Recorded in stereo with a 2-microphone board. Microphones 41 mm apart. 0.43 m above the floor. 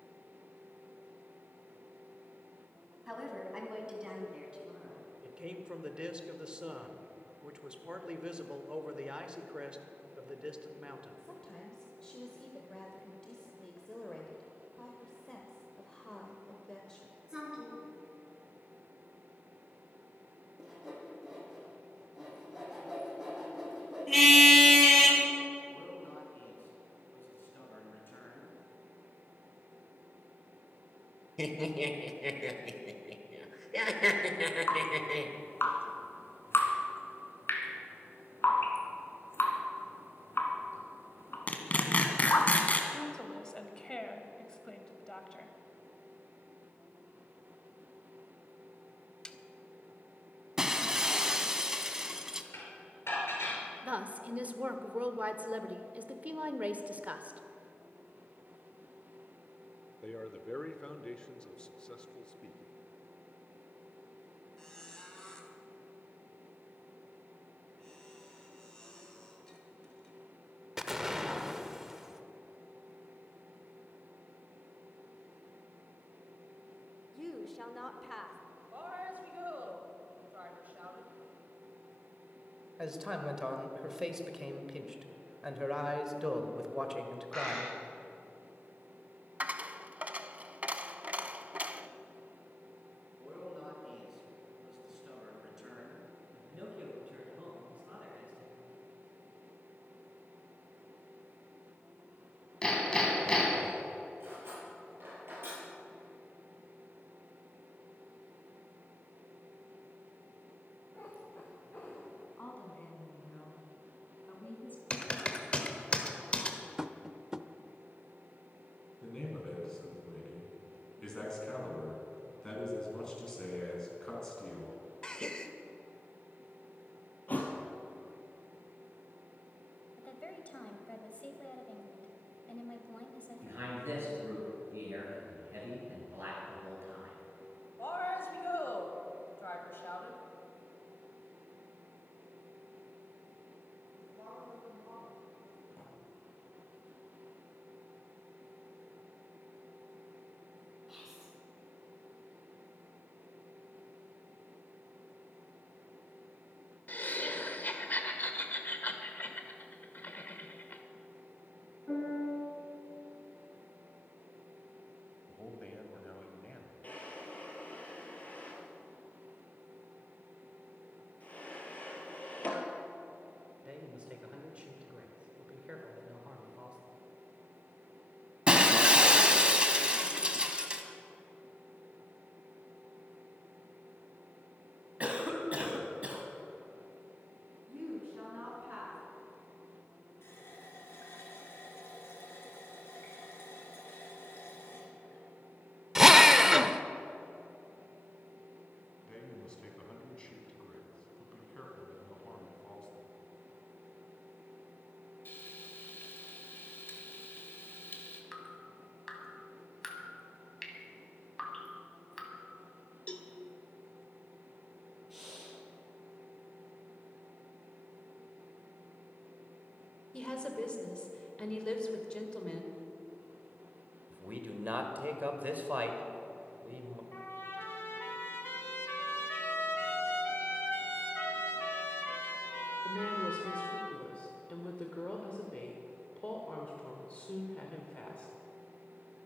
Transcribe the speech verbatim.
However, I'm going to dine there tomorrow. It came from the disk of the sun, which was partly visible over the icy crest of the distant mountain. Sometimes she was even rather indecently exhilarated by her sense of high adventure. Something. Will not eat, was a stubborn return. Gentleness and care, explained the doctor. Thus, in this work of worldwide celebrity, is the feline race discussed. They are the very foundations of successful speaking. You shall not pass. Far as we go, the driver shouted. As time went on, her face became pinched, and her eyes dull with watching and crying. Will not eat, was the stubborn return. Pinocchio returned home. His father asked is Excalibur. That is as much to say as cut steel. At that very time, Fred was safely out of England, and in my blindness I found... Behind this group, the air had been heavy and black the whole time. Far as we go, the driver shouted. He has a business, and he lives with gentlemen. If we do not take up this fight, we must... The man was unscrupulous, and with the girl as a bait, Paul Armstrong soon had him fast.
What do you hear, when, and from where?
3.1 s a woman speaking: 10° right (ahead or behind), 3 m; by 5.1 s 30° right (ahead or behind), 4 m
5.2 s a man speaking: 25° right (ahead or behind), 1.2 m
11.2 s a woman speaking: 15° left (ahead or behind), 1.3 m
17.3 s a woman speaking: 15° right (ahead or behind), 5.5 m
20.6 s sawing: 10° right (ahead or behind), 6 m
24.1 s a car horn: centre (ahead or behind), 4.5 m
25.7 s a man speaking: 55° left (ahead or behind), 4.5 m
31.4 s laughter: 5° right (ahead or behind), 1.3 m
34.7 s dripping: 70° left (ahead or behind), 2 m
41.5 s tearing paper: 35° left (ahead or behind), 1.6 m
42.9 s a woman speaking: 20° left (ahead or behind), 1.7 m
49.2 s a snare drum: 15° left (ahead or behind), 0.7 m
50.6 s breaking glass: 15° right (ahead or behind), 1.0 m
52.5 s dishes clattering: 85° left, 5.5 m
53.8 s a woman speaking: 40° right (ahead or behind), 1.1 m
60.0 s a man speaking: 20° left (ahead or behind), 0.8 m
64.6 s a squeak: 15° left (ahead or behind), 2.5 m
70.8 s an explosion: 15° right (ahead or behind), 1.0 m
77.1 s a woman speaking: 5° left (ahead or behind), 1.2 m
78.7 s a woman speaking: 40° right (ahead or behind), 2 m
82.8 s a man speaking: 15° right (ahead or behind), 1.7 m
87.3 s a dropped coin: 15° left (ahead or behind), 7 m
89.4 s a dropped coin: 40° right (ahead or behind), 0.6 m
93.2 s a man speaking: 10° right (ahead or behind), 5.5 m
96.3 s a man speaking: 35° right (ahead or behind), 5.5 m
102.6 s hammering: 20° left (ahead or behind), 3 m
104.2 s cutlery clinking: 65° right (ahead or behind), 7 m
111.0 s a cat meowing: 35° left (ahead or behind), 4 m
112.4 s a woman speaking: 45° left (ahead or behind), 3.5 m
114.9 s typing on a keyboard: 30° left (ahead or behind), 1.5 m
116.8 s tapping: 15° right (ahead or behind), 0.6 m
119.0 s a man speaking: 15° left (ahead or behind), 4.5 m
125.0 s a gasp: 20° left (ahead or behind), 1.2 m
127.3 s a thud: 45° left (ahead or behind), 2.5 m
130.0 s a woman speaking: 35° left (ahead or behind), 1.8 m
133.4 s a man speaking: 80° right, 7 m
137.8 s a woman speaking: 65° left (ahead or behind), 2.5 m
144.0 s a woman speaking: 75° right (ahead or behind), 6 m
145.7 s a drawer: 50° left (ahead or behind), 6.5 m
150.9 s whispering: 10° right (ahead or behind), 2.5 m
156.9 s laughter: 50° left (ahead or behind), 1.2 m
161.9 s a piano: 25° left (ahead or behind), 4 m
165.3 s a man speaking: 30° left (ahead or behind), 2.0 m
166.8 s a drawer: 40° left (ahead or behind), 3 m
173.6 s a man speaking: 30° right (ahead or behind), 1.6 m
178.5 s breaking glass: 30° right (ahead or behind), 1.5 m
185.0 s a cough: 35° right (ahead or behind), 2.5 m
187.7 s a woman speaking: 50° right (ahead or behind), 5.5 m
190.2 s a running tap: 85° left, 4 m
195.9 s a drill: 15° right (ahead or behind), 0.7 m
199.1 s a man speaking: 25° left (ahead or behind), 3 m
205.2 s frying: 60° left (ahead or behind), 1.7 m
208.3 s dripping: 15° left (ahead or behind), 2.0 m
213.1 s a cowbell: 30° left (ahead or behind), 1.1 m
215.1 s breathing: 10° right (ahead or behind), 6 m
220.1 s a woman speaking: 25° left (ahead or behind), 1.9 m
224.1 s a man speaking: 45° right (ahead or behind), 1.7 m
227.1 s a trumpet: 75° left (ahead or behind), 2.5 m
232.8 s a woman speaking: 30° left (ahead or behind), 1.5 m